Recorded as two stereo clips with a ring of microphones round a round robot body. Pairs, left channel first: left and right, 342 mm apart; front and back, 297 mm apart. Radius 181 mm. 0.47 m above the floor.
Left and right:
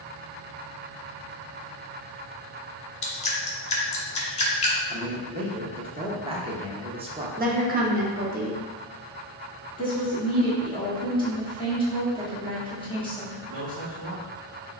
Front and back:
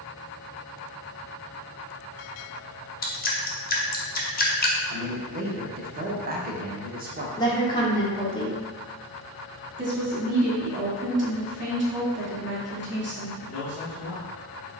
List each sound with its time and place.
3.0 s dripping: 35° left, 1.0 m
4.9 s a man speaking: 150° right, 0.8 m
7.4 s a woman speaking: 60° right, 0.8 m
9.8 s a woman speaking: 160° left, 1.5 m
13.5 s a man speaking: 55° right, 1.8 m